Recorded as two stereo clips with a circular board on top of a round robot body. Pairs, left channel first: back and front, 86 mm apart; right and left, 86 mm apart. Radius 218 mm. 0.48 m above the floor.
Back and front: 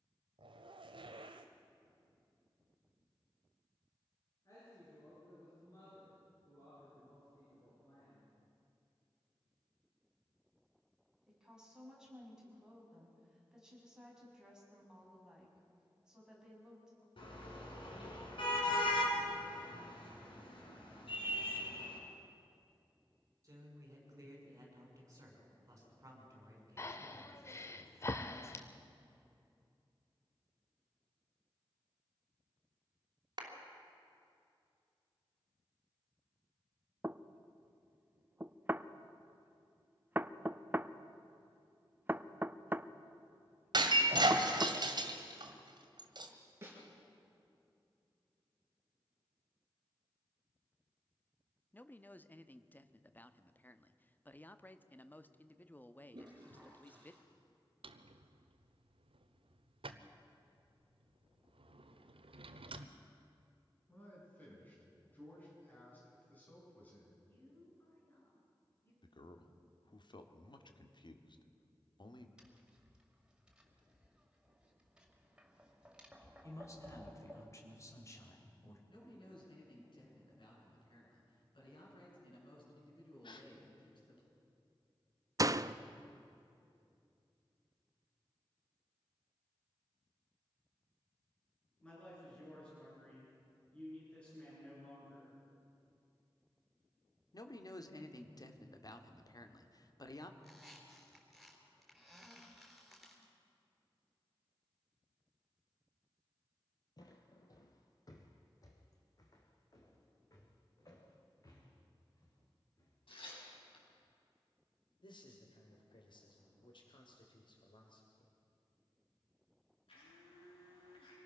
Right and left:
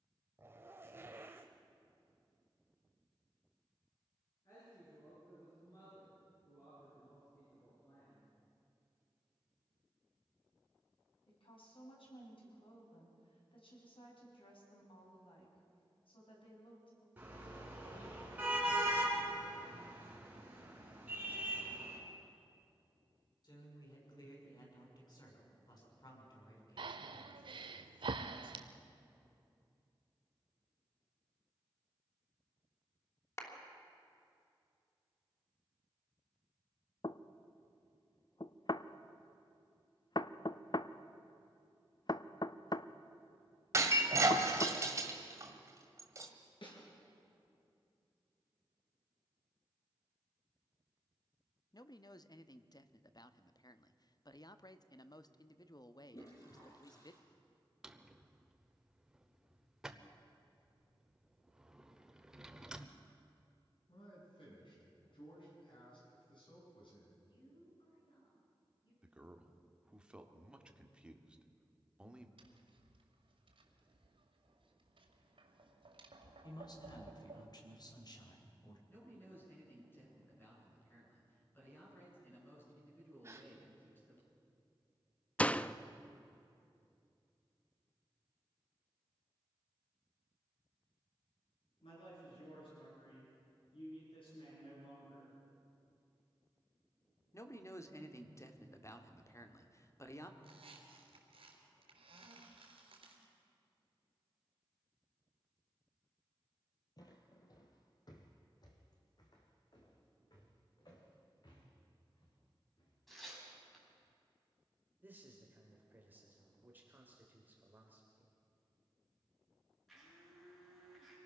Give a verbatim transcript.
As usual, it was his mother who offered the most feasible plan. It cost so much money to clothe them that she decided to dress them all alike, so that they looked alike. Soon we had cleared the Antarctic Circle, plus the promontory of Cape Flores. Nobody knows anything definite about him, apparently, but he operates in a most individual way that keeps the police busy. When I had finished, George asked if the soap was in. You are not. You... The girl, who felt much confused, only... He must have the option of sunshine, or... Nobody knows anything definite about him, apparently, but he operates in a most individual way that keeps the... My life is yours, Marguerite. You need this man no longer. Nobody knows anything definite about him, apparently, but he op... This is the kind of criticism which constitutes philosophy.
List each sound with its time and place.
0.4 s a zipper: 25° left, 0.7 m
4.5 s a man speaking: 135° right, 10 m
11.3 s a woman speaking: 85° right, 6 m
17.2 s a car horn: 160° left, 4.5 m
23.4 s a man speaking: 55° right, 6.5 m
26.8 s breathing: 120° left, 0.5 m
33.4 s a clap: 35° right, 3 m
37.0 s knocking: 65° right, 0.7 m
43.7 s breaking glass: 35° left, 1.9 m
46.6 s a snare drum: 65° right, 5 m
51.7 s a man speaking: 115° right, 1.1 m
56.1 s a toilet flushing: 40° right, 5 m
57.8 s a drawer: 5° left, 0.8 m
63.9 s a man speaking: 110° right, 7.5 m
67.2 s a woman speaking: 115° right, 9.5 m
69.0 s a man speaking: 170° left, 1.9 m
72.4 s tapping: 80° left, 2.5 m
76.4 s a man speaking: 125° right, 3.5 m
78.9 s a man speaking: 155° right, 8.5 m
83.2 s a gasp: 150° left, 1.4 m
85.4 s a door slam: 20° right, 0.8 m
91.8 s a man speaking: 105° right, 9 m
97.3 s a man speaking: 145° right, 1.9 m
100.4 s a squeak: 90° left, 3 m
107.0 s footsteps: 135° right, 1.1 m; by 113.0 s 130° right, 5.5 m
113.1 s tearing paper: straight behind, 5.5 m
115.0 s a man speaking: 160° left, 2.5 m
119.9 s a blender: 175° right, 9 m